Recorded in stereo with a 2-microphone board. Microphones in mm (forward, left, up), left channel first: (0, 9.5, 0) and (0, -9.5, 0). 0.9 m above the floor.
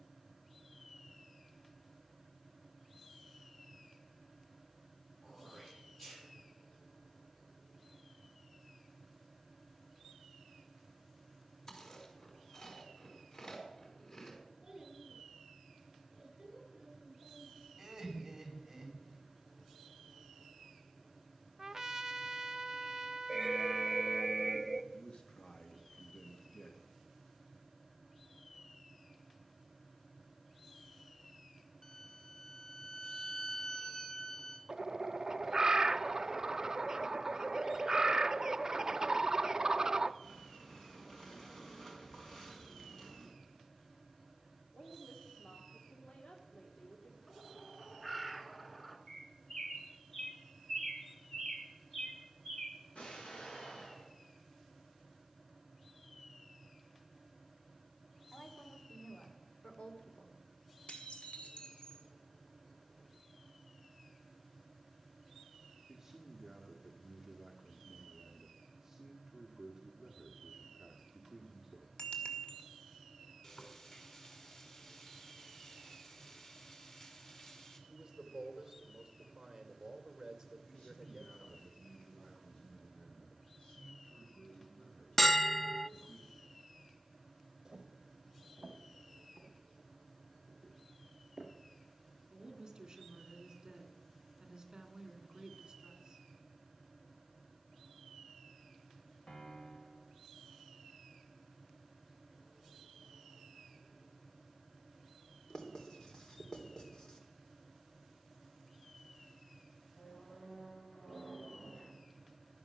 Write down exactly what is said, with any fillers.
He was tried and condemned to death. Old people. It soon gathered that Major Lackland's memoranda seemed to refer to letters which had passed between himself. He was the boldest and most defiant of all the Reds that Peter had yet known. That Major Lackland's memoranda seemed to refer to letters which had passed between them. Old Mister Shimerda is dead, and his family are in great distress.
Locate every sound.
5.2 s throat clearing: 20° left (ahead or behind), 9 m
11.7 s chewing: 30° left (ahead or behind), 5 m
14.6 s a child speaking: 25° right (ahead or behind), 7.5 m
17.8 s laughter: centre (ahead or behind), 4.5 m
21.6 s a trumpet: 25° right (ahead or behind), 0.6 m
23.3 s an alarm: 5° right (ahead or behind), 1.0 m
24.9 s a man speaking: 55° left (ahead or behind), 1.7 m
31.8 s a violin: 30° left (ahead or behind), 3.5 m
34.7 s a bird: 25° right (ahead or behind), 0.6 m
40.2 s breathing: 30° left (ahead or behind), 4.5 m
44.7 s a woman speaking: 80° left, 2 m
47.3 s a bird: centre (ahead or behind), 1.9 m
49.1 s a bird: 40° left (ahead or behind), 5.5 m
53.0 s an explosion: 80° left, 6 m
58.3 s a woman speaking: 60° left (ahead or behind), 3 m
60.9 s dishes clattering: 80° left, 1.4 m
65.9 s a man speaking: 10° right (ahead or behind), 1.7 m
72.0 s a bicycle bell: 60° left (ahead or behind), 2.5 m
73.4 s frying: 30° left (ahead or behind), 3 m
77.9 s a man speaking: 15° right (ahead or behind), 2.5 m
80.7 s a man speaking: 60° left (ahead or behind), 6.5 m
85.2 s a bell: 10° left (ahead or behind), 0.6 m
87.7 s footsteps: 20° right (ahead or behind), 2 m; by 91.5 s 25° right (ahead or behind), 4.5 m
92.3 s a woman speaking: 30° right (ahead or behind), 2.5 m
99.3 s a piano: 65° left (ahead or behind), 2.5 m
105.5 s writing: 40° left (ahead or behind), 3 m
110.0 s a squeak: 40° left (ahead or behind), 9 m